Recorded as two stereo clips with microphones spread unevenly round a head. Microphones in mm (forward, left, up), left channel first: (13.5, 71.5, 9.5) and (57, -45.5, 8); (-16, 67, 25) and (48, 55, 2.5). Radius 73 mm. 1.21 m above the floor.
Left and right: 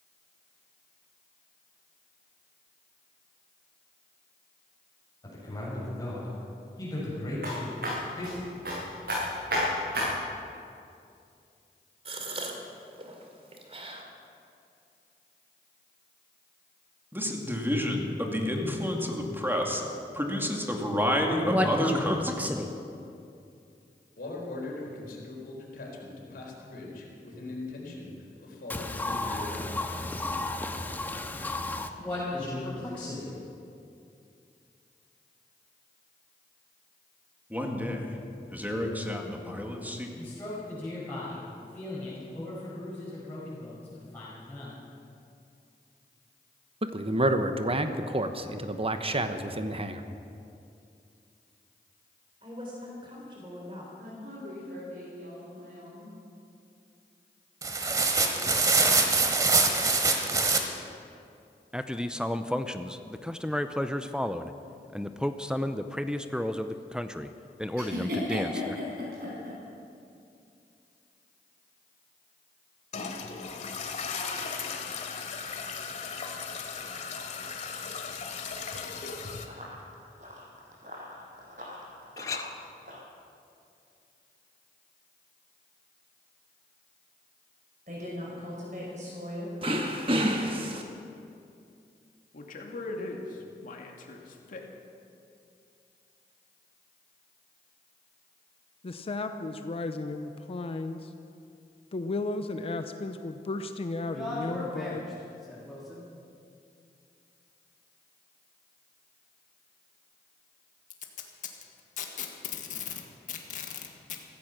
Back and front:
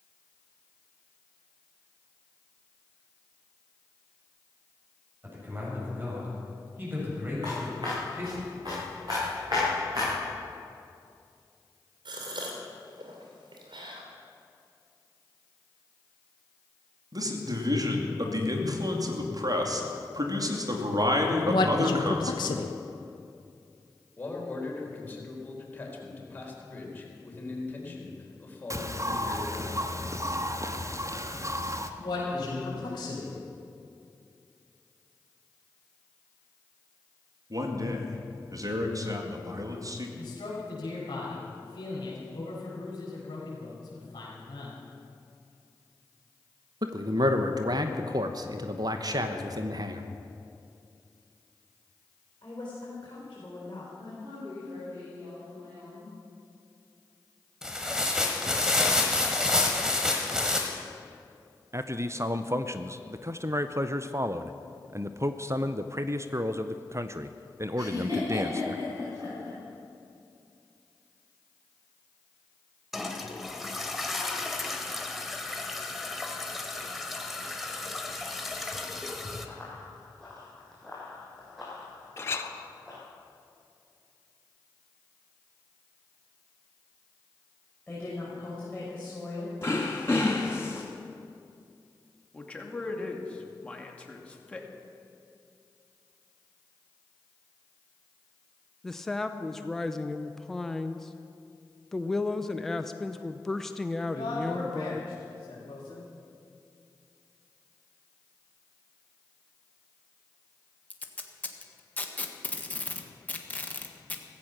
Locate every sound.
5.2 s a man speaking: 50° left, 7.5 m
7.4 s footsteps: 75° right, 6 m; by 10.1 s 80° right, 9.5 m
12.1 s a gasp: 30° right, 2 m
17.1 s a man speaking: 5° left, 2.5 m
21.5 s a man speaking: 150° right, 0.8 m
24.2 s a man speaking: 110° left, 4 m
28.7 s a bird: 35° left, 1.1 m
32.0 s a man speaking: 175° right, 6.5 m
37.5 s a man speaking: 5° left, 2 m
40.2 s a man speaking: 170° right, 5.5 m
46.8 s a man speaking: 25° right, 1.0 m
52.4 s a woman speaking: 130° right, 4 m
54.0 s a woman speaking: 70° right, 4.5 m
57.6 s tearing paper: 120° right, 1.1 m
61.7 s a man speaking: 15° left, 0.6 m
67.8 s a giggle: 80° right, 5 m
72.9 s a toilet flushing: 90° left, 1.8 m
79.5 s running footsteps: 120° right, 3 m; by 83.0 s 105° right, 4.5 m
82.2 s a clink: 175° left, 0.6 m
87.9 s a woman speaking: 115° right, 6 m
89.6 s throat clearing: 125° right, 1.0 m
92.3 s a man speaking: 95° left, 2.5 m
98.8 s a woman speaking: 75° left, 0.8 m
104.1 s a man speaking: 160° right, 3.5 m
110.9 s tape being pulled: 95° left, 1.7 m